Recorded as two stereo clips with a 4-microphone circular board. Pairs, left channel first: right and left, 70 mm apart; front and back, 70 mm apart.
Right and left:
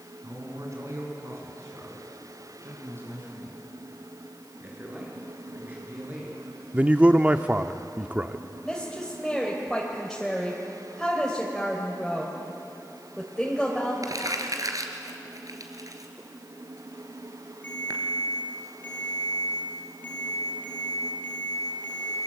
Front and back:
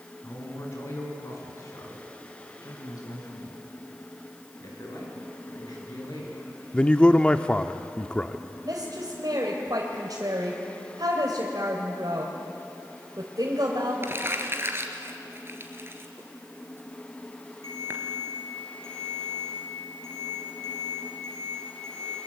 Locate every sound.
0.2 s a man speaking: 50° left, 6 m; by 6.4 s 20° left, 9 m
6.7 s a man speaking: 55° left, 0.7 m
8.6 s a woman speaking: 175° right, 3 m
14.0 s crumpling: 125° left, 2.5 m
17.6 s a ringtone: 25° right, 7.5 m